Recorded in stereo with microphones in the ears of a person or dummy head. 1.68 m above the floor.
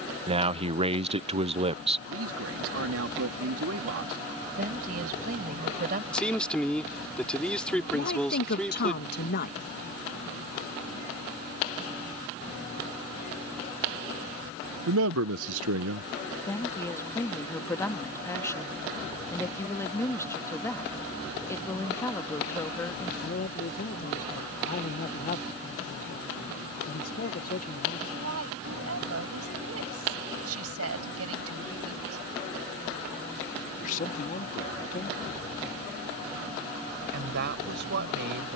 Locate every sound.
0.3 s a man speaking: 30° right (ahead or behind)
2.1 s a man speaking: 75° right (ahead or behind)
4.6 s a woman speaking: 45° right (ahead or behind)
6.1 s a man speaking: 5° left (ahead or behind)
7.9 s a woman speaking: 55° left (ahead or behind)
14.9 s a man speaking: 75° right (ahead or behind)
16.5 s a woman speaking: 15° left (ahead or behind)
23.2 s a man speaking: 45° left (ahead or behind)
28.1 s a woman speaking: 80° right
33.8 s a man speaking: 45° left (ahead or behind)
37.1 s a woman speaking: 60° right (ahead or behind)